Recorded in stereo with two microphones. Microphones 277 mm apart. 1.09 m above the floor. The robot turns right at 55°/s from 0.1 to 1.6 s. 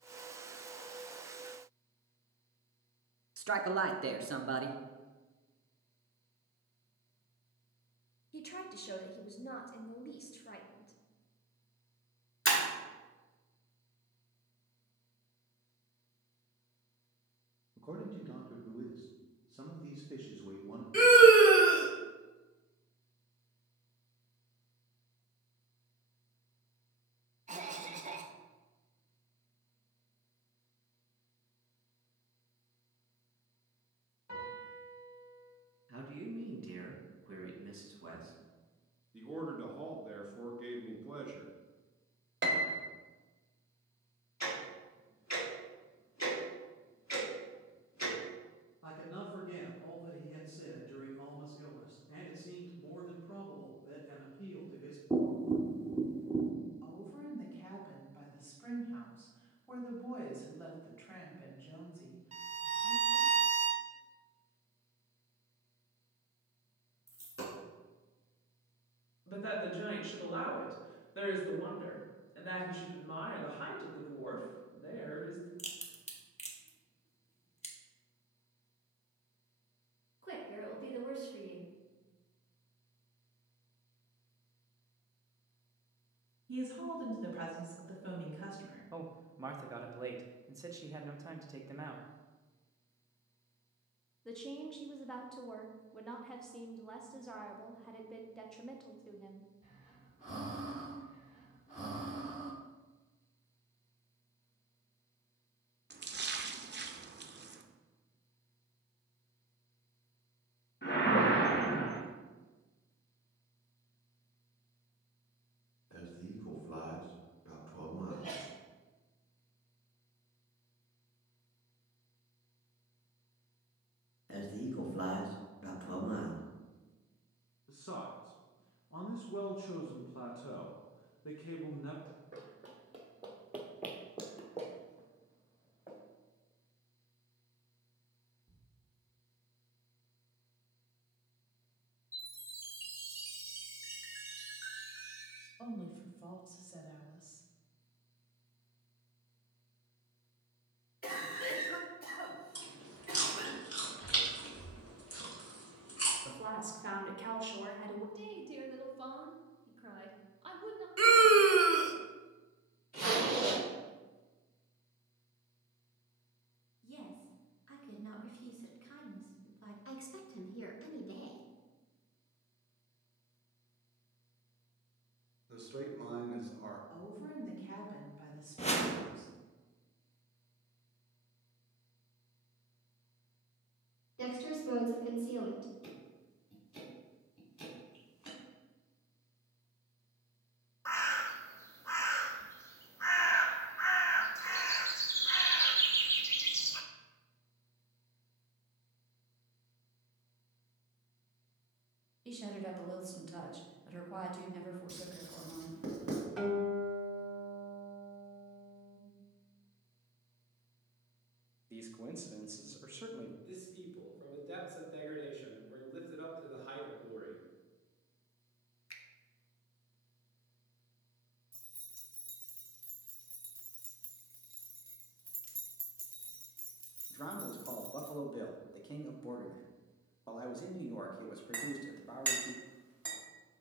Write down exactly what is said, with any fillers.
Strike a light there, somebody. He tried to show that he was not in the least frightened. According to Doctor Ruiz, some of these fishes weigh one... How do you mean, dear? Queried Missus West. The order to halt, therefore, gave me pleasure. I could not forget all that he had said during Alma's illness, and it seemed more than probable that an appeal to his... Over in the cabin by the spring house, where the boys had left the tramp and Jonesy, But that the giant should allow it, there is the wonder, and that he should admire the height of the dwarf, there is the... Quick, or it will be the worse for you. He is hauled into the presence of the foaming customer. Oh, Martha got up late, and said she had no time to take them out. The change he was about to work would not have seemed less desirable had it been detrimental to him. As the eagle flies about twelve miles. As the eagle flies about twelve miles. Besides, on this well-chosen plateau, the cable never... Only for faults, said Alice. Found at Calshore had a... Day, dear little fawn, he cried. I would not... Yes, I could not refuse such kindness, replied. I expect him here any day. The straight line is arc. Over in the cabin by the spring. Dexterous modes of concealment. He shuddered at the loathsome touch, but her quietude never forsook her for a moment. These coincidences are certainly... This people, from the depths of degradation, were lifted up to the height of glory. Toronto was called Buffalo Bill, the King of Bordermen. While I was in New York, it was produced at the Bowery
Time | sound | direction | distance
3.4 | a man speaking | 55° right (ahead or behind) | 0.6 m
8.3 | a woman speaking | 35° left (ahead or behind) | 0.7 m
12.4 | breaking glass | 50° left (ahead or behind) | 1.3 m
17.8 | a man speaking | 15° right (ahead or behind) | 0.8 m
20.9 | a scream | 30° left (ahead or behind) | 1.8 m
27.5 | a cough | 25° right (ahead or behind) | 0.6 m
34.3 | a piano | 75° left (ahead or behind) | 1.9 m
35.9 | a man speaking | 50° right (ahead or behind) | 1.5 m
39.1 | a man speaking | 5° right (ahead or behind) | 1.2 m
42.4 | a piano | 45° right (ahead or behind) | 0.7 m
44.4 | ticking | 75° left (ahead or behind) | 1.6 m
48.8 | a man speaking | 65° left (ahead or behind) | 1.1 m
55.1 | tapping | 10° right (ahead or behind) | 0.8 m
56.8 | a woman speaking | 10° left (ahead or behind) | 2.5 m
62.3 | a violin | 25° right (ahead or behind) | 0.6 m
67.1 | a dropped coin | 50° left (ahead or behind) | 2 m
69.3 | a woman speaking | 50° left (ahead or behind) | 1.4 m
75.6 | a crack | 25° left (ahead or behind) | 0.8 m
80.2 | a woman speaking | 40° left (ahead or behind) | 1.4 m
86.5 | a woman speaking | 50° right (ahead or behind) | 1.5 m
88.9 | a man speaking | 10° right (ahead or behind) | 0.7 m
94.2 | a woman speaking | centre (ahead or behind) | 0.6 m
99.6 | breathing | 25° left (ahead or behind) | 1.3 m
105.9 | a splash | 40° right (ahead or behind) | 0.5 m
110.8 | a whoosh | 40° left (ahead or behind) | 0.9 m
115.9 | a man speaking | 75° left (ahead or behind) | 3 m
118.1 | a sneeze | 25° left (ahead or behind) | 2.5 m
124.3 | a man speaking | 55° left (ahead or behind) | 1.5 m
127.7 | a man speaking | 65° left (ahead or behind) | 0.7 m
132.1 | running footsteps | 30° right (ahead or behind) | 2 m
138.5 | a thud | centre (ahead or behind) | 0.9 m
142.1 | a chime | 10° right (ahead or behind) | 0.9 m
145.6 | a woman speaking | 15° left (ahead or behind) | 1.5 m
151.0 | a cough | 30° left (ahead or behind) | 2 m
152.6 | chewing | 55° left (ahead or behind) | 1.3 m
156.2 | a woman speaking | 40° right (ahead or behind) | 1.0 m
158.2 | a woman speaking | 20° right (ahead or behind) | 1.1 m
161.0 | a scream | 60° right (ahead or behind) | 0.8 m
162.9 | a zipper | 30° left (ahead or behind) | 2.5 m
166.8 | a woman speaking | 65° left (ahead or behind) | 1.4 m
169.8 | a woman speaking | 50° left (ahead or behind) | 0.9 m
175.5 | a man speaking | 40° right (ahead or behind) | 1.2 m
176.9 | a woman speaking | 40° left (ahead or behind) | 2.5 m
178.6 | a whoosh | 25° left (ahead or behind) | 0.6 m
184.2 | a woman speaking | 85° left | 2.5 m
185.8 | ticking | 20° left (ahead or behind) | 2 m
190.8 | a bird | 10° left (ahead or behind) | 0.5 m
202.2 | a woman speaking | centre (ahead or behind) | 1.1 m
204.9 | writing | 55° right (ahead or behind) | 1.5 m
206.4 | a guitar | centre (ahead or behind) | 1.2 m
211.7 | a man speaking | 10° right (ahead or behind) | 0.8 m
213.4 | a man speaking | 40° right (ahead or behind) | 1.9 m
218.9 | a finger snap | 70° left (ahead or behind) | 0.6 m
221.5 | keys jangling | 30° right (ahead or behind) | 1.1 m
227.1 | a man speaking | 15° left (ahead or behind) | 0.7 m
231.5 | a clink | 5° left (ahead or behind) | 1.4 m